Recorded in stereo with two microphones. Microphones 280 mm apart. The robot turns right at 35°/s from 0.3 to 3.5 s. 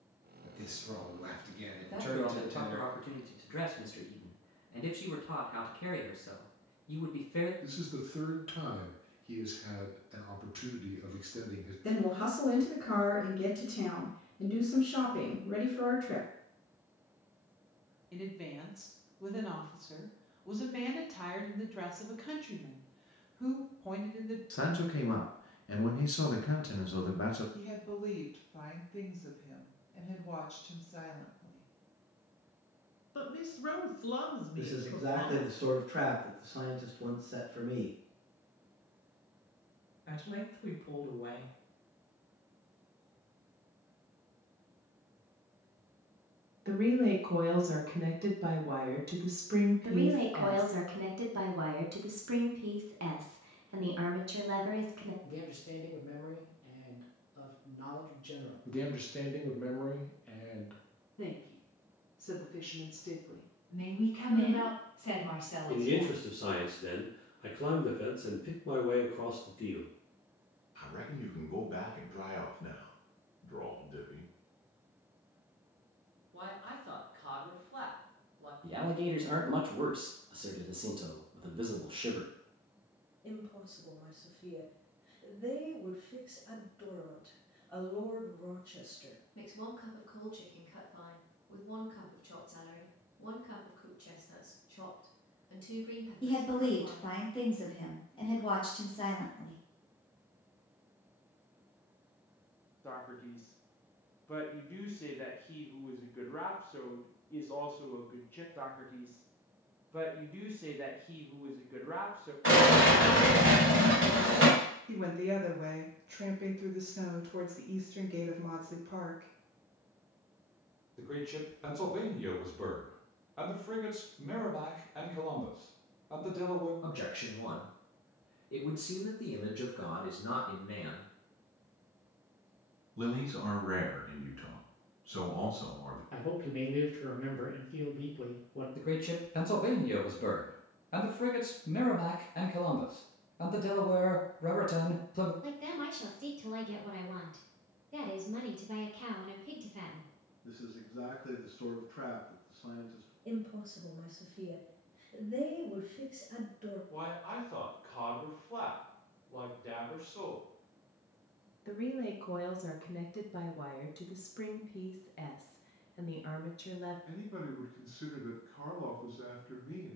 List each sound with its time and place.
0.4 s a man speaking: 80° right, 1.1 m; by 2.8 s 5° left, 1.1 m
1.8 s a man speaking: 10° left (ahead or behind), 0.6 m; by 7.5 s 60° left (ahead or behind), 0.6 m
7.6 s a man speaking: 20° right (ahead or behind), 0.6 m
11.8 s a woman speaking: 55° left (ahead or behind), 1.4 m
18.1 s a woman speaking: centre (ahead or behind), 0.7 m
24.5 s a man speaking: 55° left (ahead or behind), 0.5 m
27.5 s a woman speaking: 25° left (ahead or behind), 0.7 m
33.1 s a woman speaking: 55° left (ahead or behind), 0.6 m
34.6 s a man speaking: 35° right (ahead or behind), 0.7 m
40.1 s a woman speaking: 40° left (ahead or behind), 0.8 m
46.6 s a woman speaking: 35° right (ahead or behind), 0.7 m
49.8 s a woman speaking: 65° right (ahead or behind), 0.7 m
55.2 s a man speaking: 60° left (ahead or behind), 1.2 m
58.6 s a man speaking: 5° left (ahead or behind), 0.7 m
61.2 s a woman speaking: 60° left (ahead or behind), 1.3 m
63.7 s a woman speaking: 60° left (ahead or behind), 1.1 m
65.7 s a man speaking: 30° left (ahead or behind), 0.9 m
70.8 s a man speaking: 55° left (ahead or behind), 1.3 m
76.3 s a man speaking: 45° right (ahead or behind), 0.9 m
78.6 s a man speaking: 20° right (ahead or behind), 0.6 m
83.2 s a woman speaking: 5° left (ahead or behind), 1.2 m
89.3 s a woman speaking: 55° left (ahead or behind), 1.0 m
96.2 s a woman speaking: 20° left (ahead or behind), 0.8 m
102.8 s a man speaking: 10° left (ahead or behind), 0.7 m
108.5 s a man speaking: 5° right (ahead or behind), 0.6 m
112.4 s a rattle: 50° right (ahead or behind), 1.0 m
114.9 s a woman speaking: 40° right (ahead or behind), 0.7 m
121.0 s a man speaking: centre (ahead or behind), 1.0 m
126.8 s a man speaking: 60° left (ahead or behind), 0.6 m
133.0 s a man speaking: 55° right (ahead or behind), 1.3 m
136.1 s a man speaking: 25° left (ahead or behind), 0.8 m
138.8 s a man speaking: 30° left (ahead or behind), 0.6 m
145.4 s a woman speaking: 25° right (ahead or behind), 0.8 m
150.4 s a man speaking: 60° left (ahead or behind), 0.6 m
153.2 s a woman speaking: 30° right (ahead or behind), 0.9 m
156.9 s a man speaking: 10° left (ahead or behind), 1.1 m
161.7 s a woman speaking: 40° left (ahead or behind), 0.5 m
167.1 s a man speaking: 50° left (ahead or behind), 1.0 m